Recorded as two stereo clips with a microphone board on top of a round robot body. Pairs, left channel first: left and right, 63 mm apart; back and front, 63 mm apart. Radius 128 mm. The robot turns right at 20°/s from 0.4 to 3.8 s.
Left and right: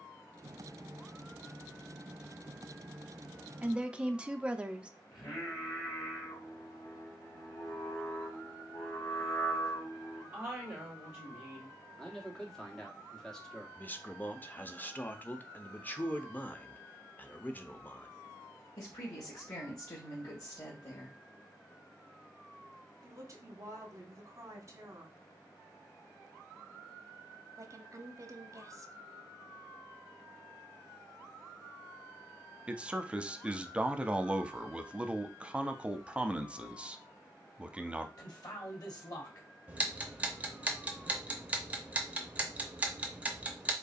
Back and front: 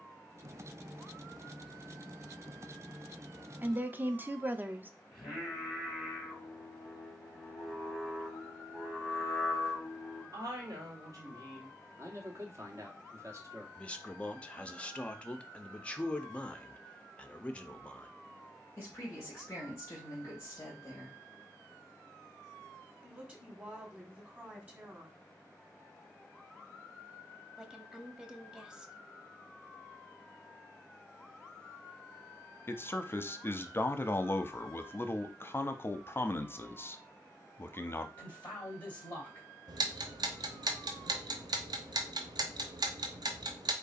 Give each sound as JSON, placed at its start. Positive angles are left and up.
{"t": 3.6, "sound": "a woman speaking", "azimuth_deg": -35, "distance_m": 0.7}
{"t": 5.1, "sound": "singing", "azimuth_deg": 95, "distance_m": 3.0}
{"t": 10.3, "sound": "a woman speaking", "azimuth_deg": -35, "distance_m": 2.0}
{"t": 12.0, "sound": "a man speaking", "azimuth_deg": 10, "distance_m": 1.7}
{"t": 13.8, "sound": "a man speaking", "azimuth_deg": 125, "distance_m": 0.9}
{"t": 18.8, "sound": "a woman speaking", "azimuth_deg": 120, "distance_m": 2.5}
{"t": 23.0, "sound": "a woman speaking", "azimuth_deg": -60, "distance_m": 2.0}
{"t": 27.6, "sound": "a woman speaking", "azimuth_deg": -75, "distance_m": 1.1}
{"t": 32.7, "sound": "a man speaking", "azimuth_deg": -155, "distance_m": 0.8}
{"t": 38.2, "sound": "a man speaking", "azimuth_deg": 115, "distance_m": 3.0}
{"t": 39.7, "sound": "ticking", "azimuth_deg": -20, "distance_m": 0.7}